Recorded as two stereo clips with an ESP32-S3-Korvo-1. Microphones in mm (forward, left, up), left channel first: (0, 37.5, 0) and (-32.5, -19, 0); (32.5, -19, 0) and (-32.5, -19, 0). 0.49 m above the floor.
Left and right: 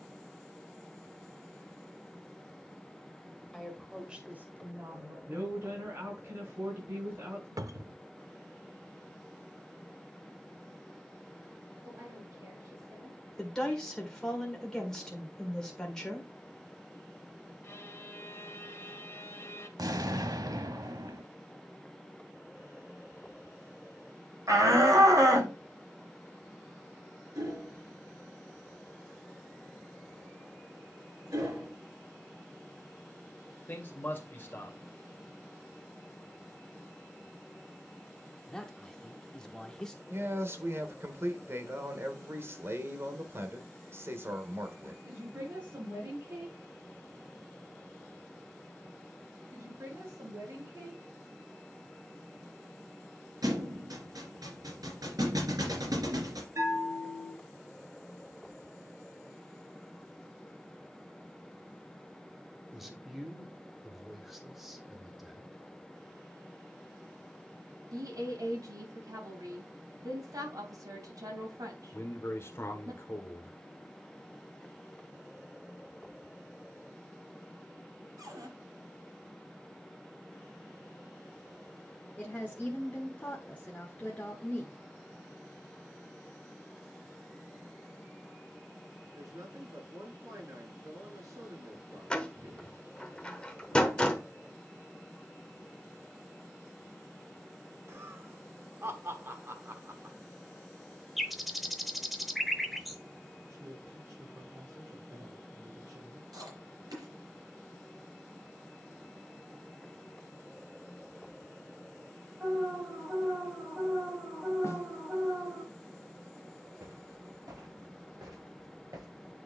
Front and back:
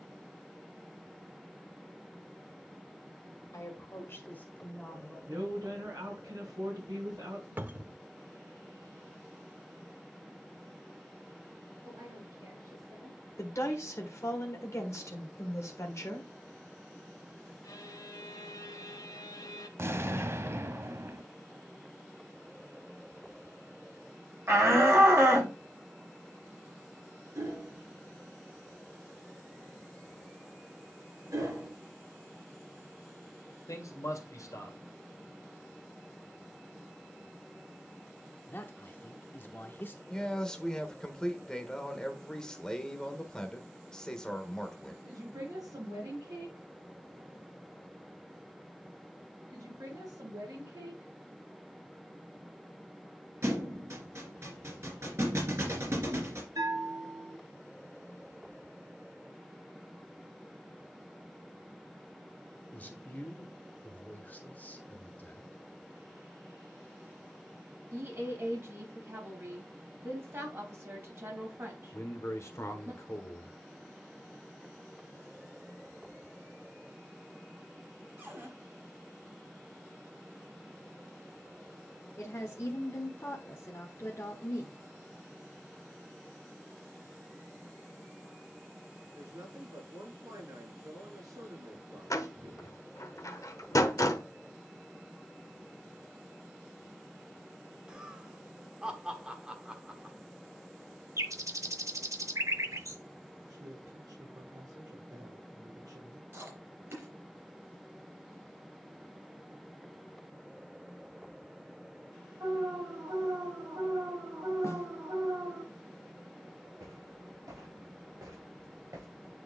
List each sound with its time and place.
3.5 s a woman speaking: 25° right, 2 m; by 5.2 s 95° right, 2.0 m
5.3 s a woman speaking: 165° right, 4.5 m
7.6 s a cupboard door: 125° right, 0.6 m
11.8 s a woman speaking: 165° right, 6 m
13.4 s a woman speaking: 20° right, 1.7 m
17.6 s a violin: 10° left, 0.8 m
19.8 s an explosion: 135° right, 0.7 m
24.5 s a shout: 140° right, 2.5 m
27.4 s hammering: 150° right, 6.5 m
33.7 s a man speaking: 10° left, 2 m
38.5 s a man speaking: 10° right, 0.8 m
40.1 s a man speaking: 80° right, 1.3 m
45.0 s a woman speaking: 165° right, 4.5 m
49.5 s a woman speaking: 160° right, 6 m
53.4 s a thud: 135° right, 2.5 m
56.5 s a bell: 155° right, 5 m
62.7 s a man speaking: 35° right, 1.5 m
67.9 s a woman speaking: 135° right, 3 m
71.9 s a man speaking: 25° left, 1.3 m
78.2 s a cupboard door: 120° right, 3 m
82.2 s a woman speaking: 5° left, 1.2 m
89.1 s a man speaking: 155° right, 6 m
92.1 s a door slam: 10° right, 1.0 m
97.9 s laughter: 110° right, 1.3 m
101.2 s a bird: 150° left, 0.9 m
103.5 s a man speaking: 160° right, 5 m
106.3 s chewing: 130° right, 4 m
112.4 s an alarm: straight behind, 3.5 m
114.6 s a snare drum: 25° left, 0.8 m
116.8 s footsteps: 150° right, 5.5 m; by 119.3 s 140° right, 6 m